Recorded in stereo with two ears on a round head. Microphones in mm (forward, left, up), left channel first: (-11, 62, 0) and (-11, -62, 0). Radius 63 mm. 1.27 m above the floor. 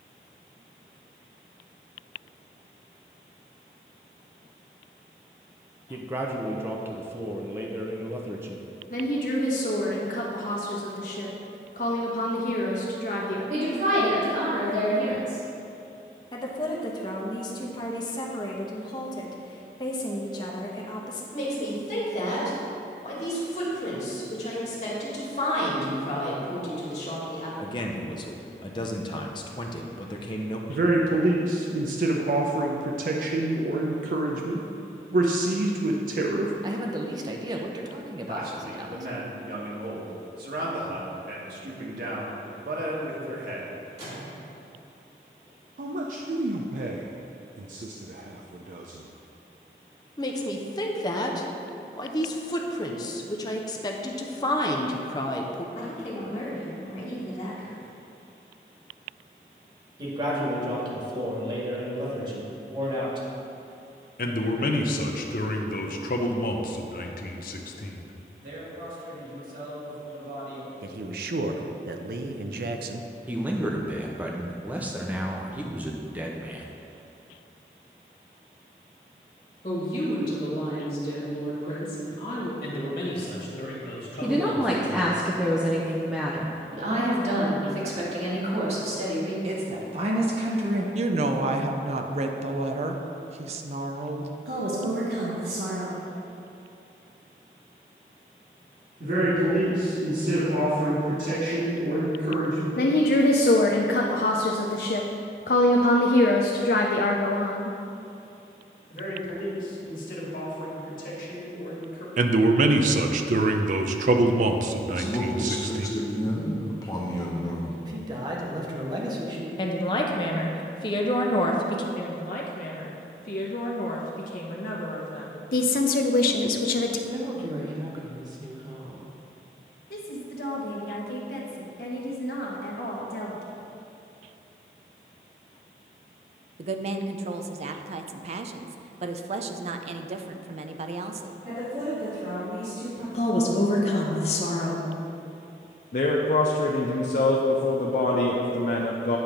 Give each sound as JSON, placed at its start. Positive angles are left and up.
{"t": 5.9, "sound": "a man speaking", "side_deg": -15, "distance_m": 0.7}
{"t": 8.9, "sound": "a woman speaking", "side_deg": 60, "distance_m": 1.4}
{"t": 13.5, "sound": "a woman speaking", "side_deg": -60, "distance_m": 2.0}
{"t": 16.3, "sound": "a woman speaking", "side_deg": 30, "distance_m": 0.9}
{"t": 21.3, "sound": "a woman speaking", "side_deg": 50, "distance_m": 2.0}
{"t": 27.6, "sound": "a man speaking", "side_deg": 30, "distance_m": 0.7}
{"t": 30.7, "sound": "a man speaking", "side_deg": -70, "distance_m": 0.6}
{"t": 36.6, "sound": "a man speaking", "side_deg": -25, "distance_m": 0.7}
{"t": 38.3, "sound": "a man speaking", "side_deg": -65, "distance_m": 1.6}
{"t": 44.0, "sound": "a microwave", "side_deg": -55, "distance_m": 2.5}
{"t": 45.8, "sound": "a man speaking", "side_deg": -65, "distance_m": 0.5}
{"t": 50.2, "sound": "a woman speaking", "side_deg": 30, "distance_m": 0.6}
{"t": 55.8, "sound": "a woman speaking", "side_deg": 45, "distance_m": 2.0}
{"t": 60.0, "sound": "a man speaking", "side_deg": -35, "distance_m": 1.9}
{"t": 64.2, "sound": "a man speaking", "side_deg": 65, "distance_m": 0.7}
{"t": 68.4, "sound": "a man speaking", "side_deg": -70, "distance_m": 2.5}
{"t": 70.8, "sound": "a man speaking", "side_deg": -65, "distance_m": 0.6}
{"t": 73.3, "sound": "a man speaking", "side_deg": -10, "distance_m": 0.7}
{"t": 79.6, "sound": "a woman speaking", "side_deg": 40, "distance_m": 1.7}
{"t": 82.6, "sound": "a man speaking", "side_deg": 75, "distance_m": 1.9}
{"t": 84.2, "sound": "a woman speaking", "side_deg": 0, "distance_m": 0.5}
{"t": 86.7, "sound": "a woman speaking", "side_deg": -50, "distance_m": 2.0}
{"t": 89.4, "sound": "a woman speaking", "side_deg": -40, "distance_m": 0.7}
{"t": 91.0, "sound": "a woman speaking", "side_deg": -50, "distance_m": 0.6}
{"t": 94.5, "sound": "a woman speaking", "side_deg": -85, "distance_m": 1.1}
{"t": 99.0, "sound": "a man speaking", "side_deg": -60, "distance_m": 2.0}
{"t": 102.8, "sound": "a woman speaking", "side_deg": 75, "distance_m": 0.5}
{"t": 108.9, "sound": "a man speaking", "side_deg": 70, "distance_m": 2.0}
{"t": 112.2, "sound": "a man speaking", "side_deg": -60, "distance_m": 0.6}
{"t": 114.9, "sound": "a man speaking", "side_deg": 25, "distance_m": 1.1}
{"t": 117.8, "sound": "a man speaking", "side_deg": -25, "distance_m": 0.9}
{"t": 119.6, "sound": "a woman speaking", "side_deg": 35, "distance_m": 0.7}
{"t": 122.0, "sound": "a woman speaking", "side_deg": 70, "distance_m": 1.3}
{"t": 125.5, "sound": "a woman speaking", "side_deg": 75, "distance_m": 0.7}
{"t": 127.1, "sound": "a woman speaking", "side_deg": -25, "distance_m": 1.2}
{"t": 129.9, "sound": "a woman speaking", "side_deg": 70, "distance_m": 1.3}
{"t": 136.6, "sound": "a woman speaking", "side_deg": -50, "distance_m": 0.5}
{"t": 141.4, "sound": "a woman speaking", "side_deg": -75, "distance_m": 2.5}
{"t": 143.1, "sound": "a woman speaking", "side_deg": 50, "distance_m": 1.1}
{"t": 145.9, "sound": "a man speaking", "side_deg": 60, "distance_m": 0.6}